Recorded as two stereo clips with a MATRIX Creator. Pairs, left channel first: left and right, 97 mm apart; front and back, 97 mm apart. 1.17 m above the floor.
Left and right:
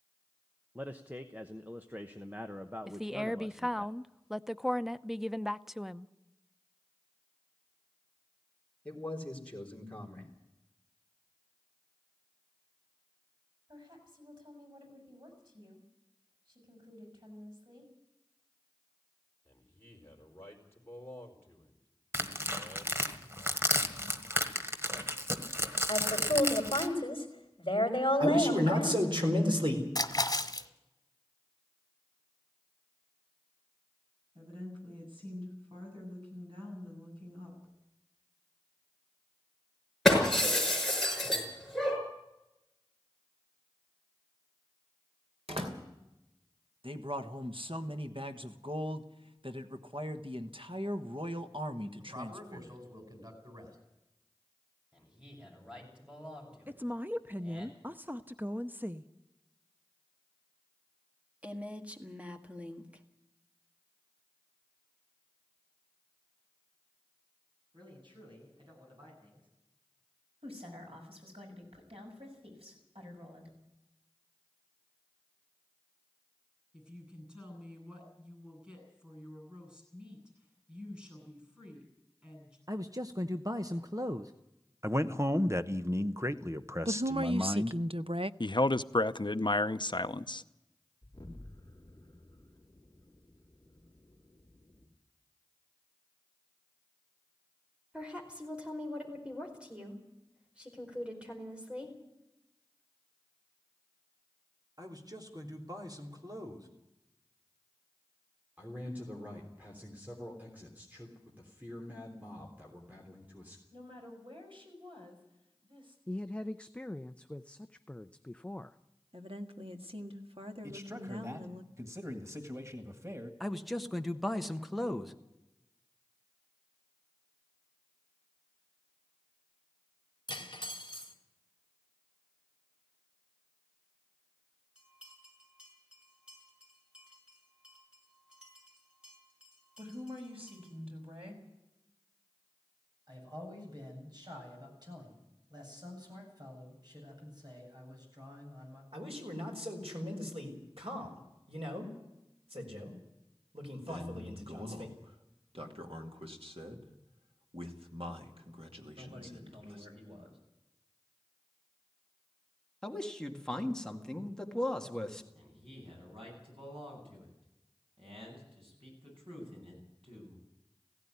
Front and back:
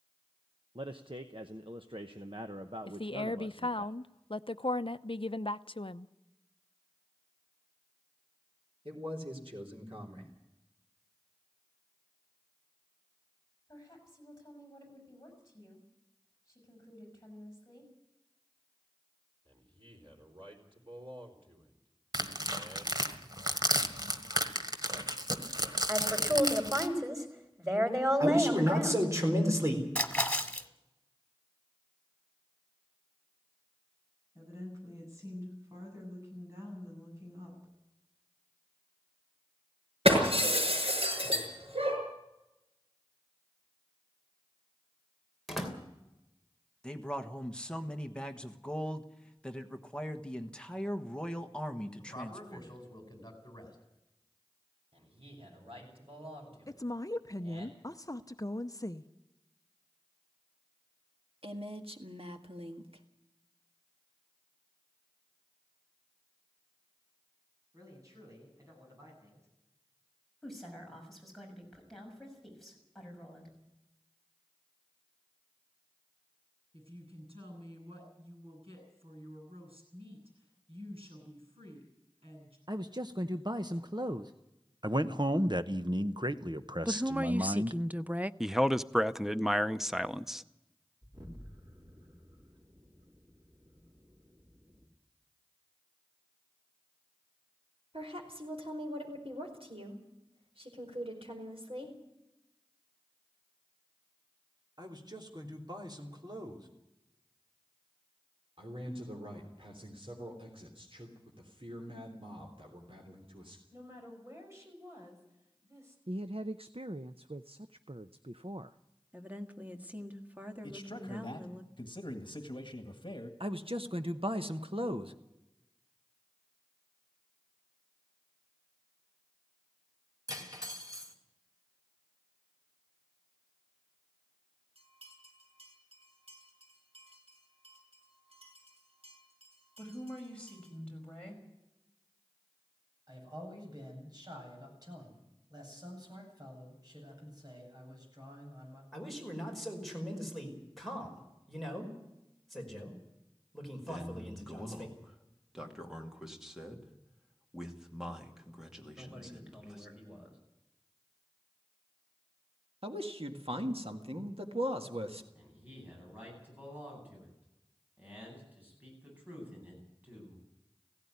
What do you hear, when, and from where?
0.8 s a man speaking: 160° right, 0.9 m
2.9 s a woman speaking: 5° right, 0.6 m
8.8 s a man speaking: 165° left, 4 m
13.7 s a woman speaking: 60° right, 6.5 m
19.4 s a man speaking: 155° left, 4.5 m
22.1 s tearing paper: 150° right, 1.4 m
25.9 s a woman speaking: 125° left, 3.5 m
28.2 s a man speaking: 120° right, 4 m
29.9 s a splash: 70° left, 1.3 m
34.4 s a woman speaking: 120° right, 9 m
40.0 s breaking glass: straight behind, 6 m
45.5 s a door slam: 90° right, 2.5 m
46.8 s a man speaking: 80° right, 1.3 m
52.0 s a man speaking: 50° right, 4.5 m
54.9 s a man speaking: 170° right, 8 m
56.7 s a woman speaking: 30° right, 0.7 m
61.4 s a woman speaking: 165° right, 1.7 m
67.7 s a man speaking: 125° right, 9.5 m
70.4 s a woman speaking: 90° right, 6 m
76.7 s a woman speaking: 170° right, 9 m
82.7 s a man speaking: 140° right, 0.7 m
84.8 s a man speaking: 150° right, 0.8 m
86.8 s a woman speaking: 105° right, 0.5 m
88.4 s a man speaking: 95° left, 0.7 m
91.0 s an explosion: 145° left, 3.5 m
97.9 s a woman speaking: 170° right, 5 m
104.8 s a man speaking: 140° right, 3 m
108.6 s a man speaking: 165° right, 3.5 m
113.7 s a woman speaking: 120° right, 6.5 m
116.1 s a woman speaking: 165° left, 0.5 m
119.1 s a woman speaking: 105° right, 1.9 m
120.6 s a man speaking: 30° right, 1.8 m
123.4 s a man speaking: straight behind, 1.3 m
130.3 s cutlery clinking: 130° left, 3 m
134.8 s a bell: 170° right, 7 m
139.8 s a woman speaking: 80° right, 5 m
143.1 s a man speaking: 135° right, 8.5 m
148.9 s a man speaking: 90° right, 5 m
153.9 s a man speaking: 95° right, 2.5 m
159.0 s a man speaking: 100° right, 5.5 m
162.8 s a man speaking: 170° left, 1.8 m
165.3 s a man speaking: 105° right, 10 m